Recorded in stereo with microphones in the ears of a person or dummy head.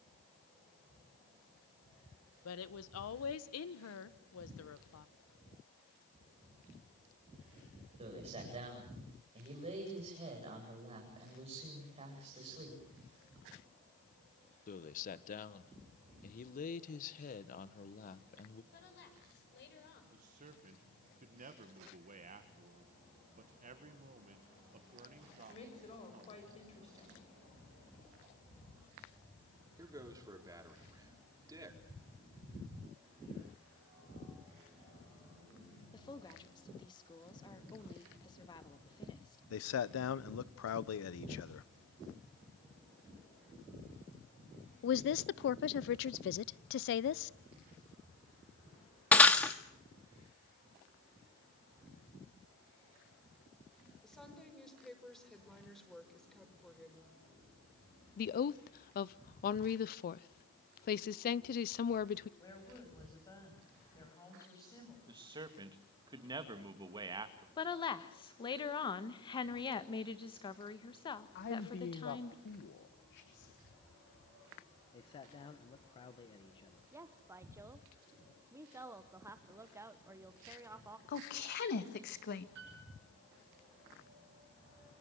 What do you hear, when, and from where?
2.5 s a woman speaking: 80° left, 1.5 m
8.0 s a man speaking: 30° right (ahead or behind), 8.5 m
14.7 s a man speaking: 40° left (ahead or behind), 1.3 m
18.7 s a woman speaking: 60° left (ahead or behind), 7 m
20.1 s a man speaking: 40° right (ahead or behind), 1.8 m
25.5 s a woman speaking: 35° left (ahead or behind), 6.5 m
29.8 s a man speaking: 20° right (ahead or behind), 4 m
35.9 s a woman speaking: 20° left (ahead or behind), 2.5 m
39.5 s a man speaking: 70° left (ahead or behind), 0.9 m
44.8 s a woman speaking: 60° left (ahead or behind), 0.6 m
49.1 s breaking glass: 10° left (ahead or behind), 1.5 m
54.0 s a woman speaking: centre (ahead or behind), 5 m
58.2 s a woman speaking: 50° left (ahead or behind), 0.6 m
62.4 s a woman speaking: 20° left (ahead or behind), 9.5 m
65.1 s a man speaking: 25° right (ahead or behind), 2.5 m
67.6 s a woman speaking: 25° left (ahead or behind), 1.5 m
71.3 s a man speaking: 55° left (ahead or behind), 1.4 m
74.9 s a man speaking: 25° left (ahead or behind), 1.4 m
76.9 s a woman speaking: 15° right (ahead or behind), 1.1 m
81.1 s a woman speaking: 55° left (ahead or behind), 1.7 m
82.5 s a piano: 60° right (ahead or behind), 8 m